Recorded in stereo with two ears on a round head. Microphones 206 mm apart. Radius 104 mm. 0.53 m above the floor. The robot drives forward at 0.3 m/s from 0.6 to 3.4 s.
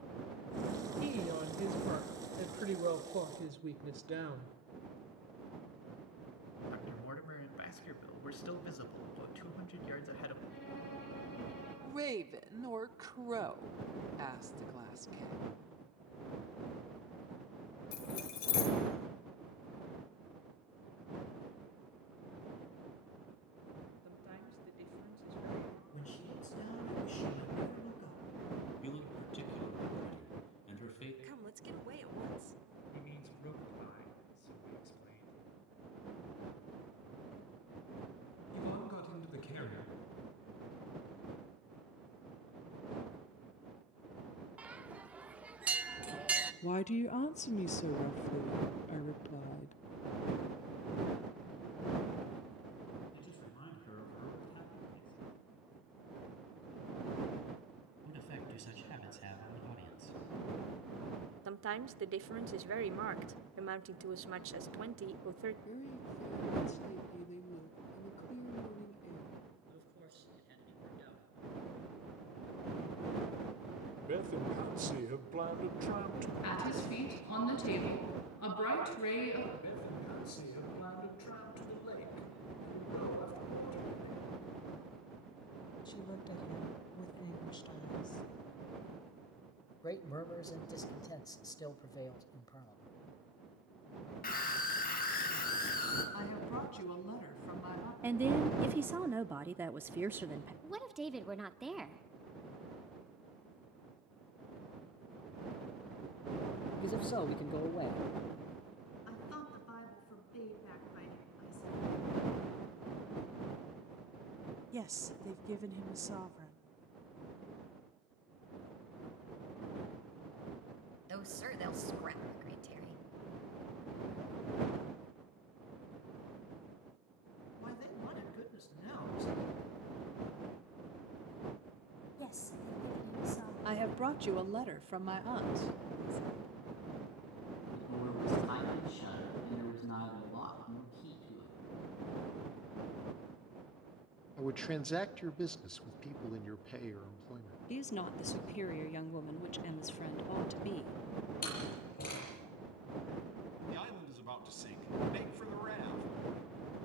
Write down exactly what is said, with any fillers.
He, on his part, had pretty well fought his weakness down. Doctor Mortimer and Baskerville were still visible about two hundred yards ahead of them. Raven or crow? Asked the glass cat. Sometimes the difference is very... When she looks down, she never look up. You look particularly pretty, and her face... Come, let's get away at once. He means broken eye, so we explained. Yvonne got into the carrier. Why do you answer me so roughly? I replied. I just reminded her of her old habits. What effect do such habits have on the audience? Sometimes the difference is very marked, amounting to as much as twenty or thirty. Very fair and sleepy they look in the clear morning air. But of course, it had to be worked out. Beth and Patsy have planned a tramp to... At his feet, on the table, a bright ray of... Beth and Patsy have planned a tramp to the lake. She looked at him with anguished eyes. Great murmurs and discontents still prevailed in Parliament. I have brought you a letter from my... And then, if he saw nobody that was fiercer than... What if David were not there? Because if so, we can go away. I thought the Bible forbade backbiting, I said. Yes, they've given him a sovereign. No, sir, they'll scrap the Great Terry. Why, they wanted goodness knows. Yes, they've given him a sovereign. I have brought you a letter from my aunt. I would transact your business with people in your pay or employment. She is not the superior young woman which Emma's friend ought to be. The island is about to sink. Make for the raft.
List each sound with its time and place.
1.0 s a woman speaking: 35° right (ahead or behind), 2 m; by 4.5 s 50° right (ahead or behind), 1.5 m
6.7 s a man speaking: 70° left (ahead or behind), 2.5 m
10.5 s a violin: 50° left (ahead or behind), 8.5 m
11.8 s a woman speaking: 15° right (ahead or behind), 0.8 m
17.9 s keys jangling: 80° left, 4.5 m
24.0 s a woman speaking: 80° right, 7 m
25.9 s a man speaking: 35° left (ahead or behind), 8 m
28.8 s a man speaking: 30° left (ahead or behind), 5 m
31.2 s a woman speaking: 50° right (ahead or behind), 1.4 m
32.9 s a man speaking: 50° left (ahead or behind), 3.5 m
38.5 s a man speaking: 70° left (ahead or behind), 3.5 m
44.6 s a bell: 5° right (ahead or behind), 0.9 m
46.6 s a woman speaking: 30° left (ahead or behind), 0.7 m
53.1 s a man speaking: 25° left (ahead or behind), 6.5 m
58.0 s a man speaking: 75° right (ahead or behind), 9.5 m
61.5 s a woman speaking: 60° right (ahead or behind), 1.2 m
65.7 s a woman speaking: 30° left (ahead or behind), 1.2 m
69.7 s a man speaking: 45° right (ahead or behind), 6.5 m
74.0 s a man speaking: 35° right (ahead or behind), 1.8 m
76.4 s a woman speaking: 80° left, 10 m
79.5 s a man speaking: 80° left, 8.5 m
85.8 s a woman speaking: 20° left (ahead or behind), 2.0 m
89.8 s a man speaking: 15° left (ahead or behind), 1.8 m
94.2 s a scream: 40° left (ahead or behind), 5 m
96.1 s a woman speaking: 75° left (ahead or behind), 4 m
98.0 s a woman speaking: 10° right (ahead or behind), 0.7 m
100.6 s a woman speaking: centre (ahead or behind), 0.8 m
106.8 s a man speaking: 20° left (ahead or behind), 0.7 m
109.1 s a woman speaking: 75° left (ahead or behind), 5.5 m
114.7 s a woman speaking: 15° right (ahead or behind), 0.7 m
121.1 s a woman speaking: 55° right (ahead or behind), 3 m
127.6 s a man speaking: 75° left (ahead or behind), 4 m
132.2 s a woman speaking: 15° left (ahead or behind), 3 m
133.7 s a woman speaking: 25° right (ahead or behind), 0.9 m
137.8 s a man speaking: 70° left (ahead or behind), 4.5 m
144.4 s a man speaking: 5° left (ahead or behind), 0.9 m
147.7 s a woman speaking: 30° left (ahead or behind), 0.7 m
151.4 s a door slam: 40° left (ahead or behind), 9 m
153.7 s a man speaking: 70° right (ahead or behind), 3.5 m